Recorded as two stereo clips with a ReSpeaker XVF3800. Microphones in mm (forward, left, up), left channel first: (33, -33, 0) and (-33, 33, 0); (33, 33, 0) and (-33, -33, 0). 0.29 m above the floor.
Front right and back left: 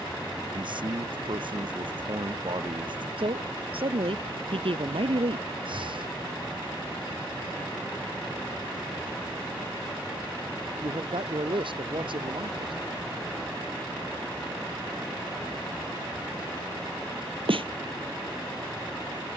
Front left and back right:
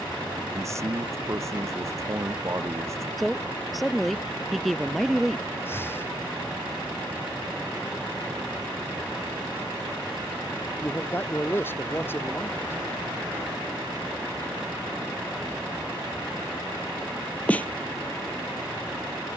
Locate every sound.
0.5 s a man speaking: 165° left
3.2 s a woman speaking: 135° left
5.7 s breathing: 110° left
10.8 s a man speaking: 110° left
17.5 s a snare drum: 120° left